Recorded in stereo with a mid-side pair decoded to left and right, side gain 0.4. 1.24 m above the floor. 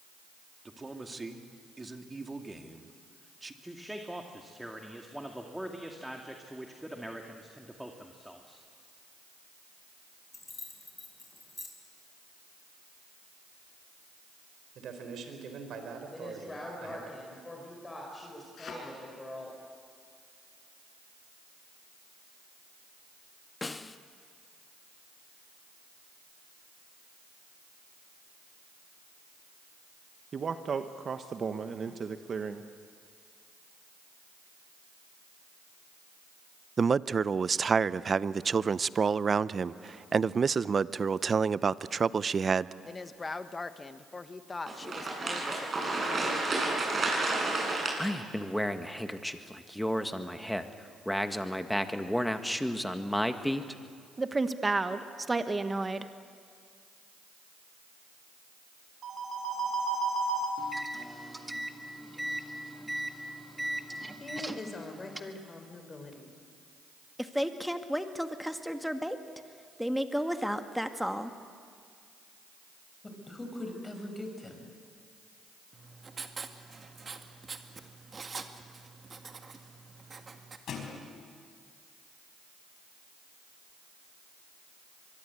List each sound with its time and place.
0.7 s a man speaking: 25° right, 2.5 m
3.6 s a man speaking: 5° right, 2 m
10.3 s keys jangling: 25° left, 5.5 m
14.8 s a man speaking: 70° right, 4 m
16.1 s a woman speaking: 20° left, 5 m
18.6 s a thud: 55° left, 7.5 m
23.6 s a snare drum: 25° left, 1.1 m
30.3 s a man speaking: 45° right, 1.1 m
36.8 s a man speaking: 40° right, 0.5 m
42.8 s a woman speaking: 30° left, 1.4 m
44.7 s a rattle: 40° right, 9.5 m
48.0 s a man speaking: 5° left, 1.9 m
54.2 s a woman speaking: 25° right, 1.4 m
59.0 s a phone ringing: 65° right, 7.5 m
60.6 s a microwave: 5° right, 1.8 m
64.2 s a woman speaking: 35° left, 5 m
67.2 s a woman speaking: straight ahead, 1.9 m
73.0 s a man speaking: 25° left, 6.5 m
75.7 s writing: 35° right, 2.0 m
80.7 s a thud: 65° left, 5 m